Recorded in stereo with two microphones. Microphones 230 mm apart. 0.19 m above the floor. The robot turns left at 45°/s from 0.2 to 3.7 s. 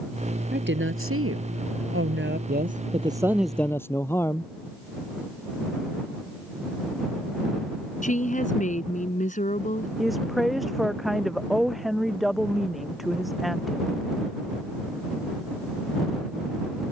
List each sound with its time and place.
0.5 s a woman speaking: 50° right; by 2.4 s 135° right
2.5 s a man speaking: 135° right; by 4.5 s 170° left
8.0 s a woman speaking: 35° left (ahead or behind)
10.0 s a woman speaking: centre (ahead or behind)